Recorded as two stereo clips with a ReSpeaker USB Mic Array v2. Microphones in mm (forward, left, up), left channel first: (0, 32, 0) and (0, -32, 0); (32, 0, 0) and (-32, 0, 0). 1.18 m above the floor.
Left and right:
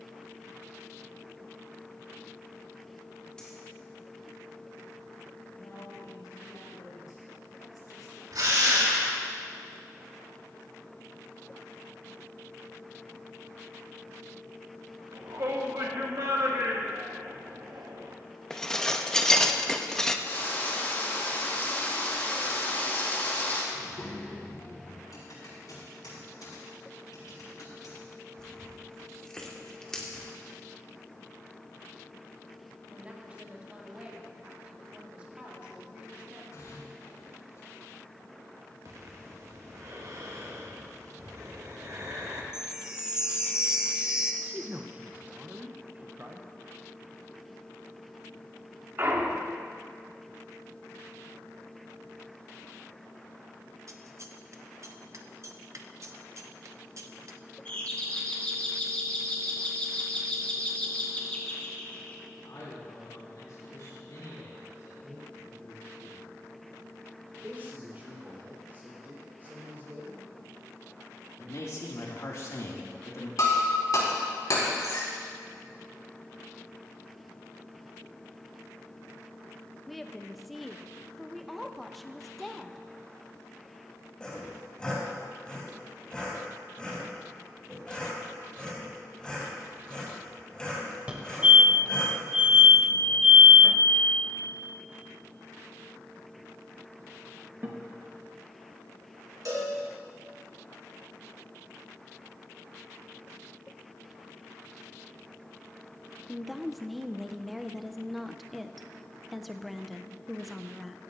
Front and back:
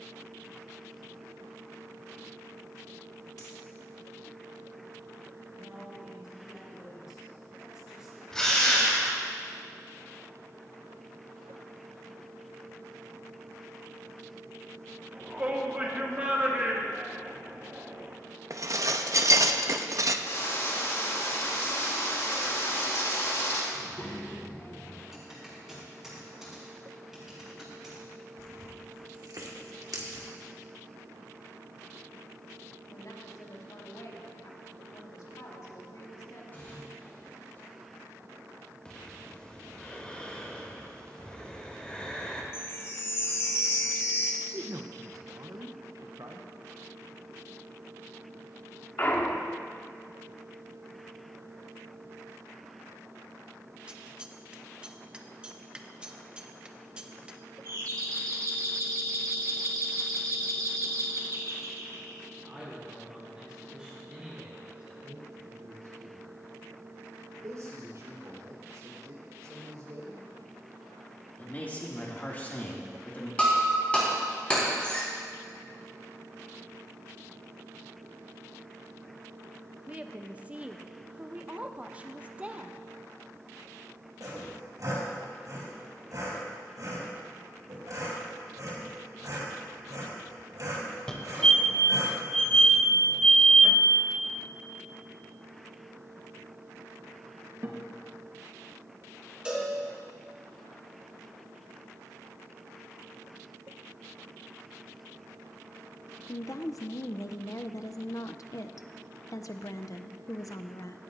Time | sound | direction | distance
3.4 | keys jangling | 15° left | 2.5 m
5.5 | a woman speaking | 100° left | 5.5 m
8.3 | a drill | 80° right | 4 m
15.1 | a shout | 115° right | 2 m
18.5 | dishes clattering | 170° left | 0.6 m
20.3 | frying | 35° left | 2 m
23.7 | a child speaking | 50° left | 3.5 m
25.1 | typing on a keyboard | 95° left | 5 m
28.4 | tearing paper | 170° left | 1.7 m
32.9 | a woman speaking | 25° right | 2.5 m
36.5 | a splash | 60° left | 5 m
38.9 | breathing | 70° right | 1.7 m
42.5 | a chime | 20° right | 1.3 m
44.4 | a man speaking | 150° right | 0.8 m
49.0 | a clunk | 50° right | 1.1 m
53.9 | scissors | 110° right | 0.7 m
57.6 | a doorbell | 160° left | 3 m
62.5 | a man speaking | 105° left | 3 m
65.0 | a man speaking | 150° right | 4 m
71.4 | a man speaking | 60° left | 2.5 m
73.4 | breaking glass | 70° left | 4.5 m
79.9 | a woman speaking | 175° left | 0.6 m
84.2 | sawing | 165° left | 5 m
91.1 | a fire alarm | 55° right | 1.2 m
97.6 | a guitar | 140° right | 1.5 m
99.5 | a cowbell | 105° right | 3 m
106.3 | a woman speaking | straight ahead | 0.5 m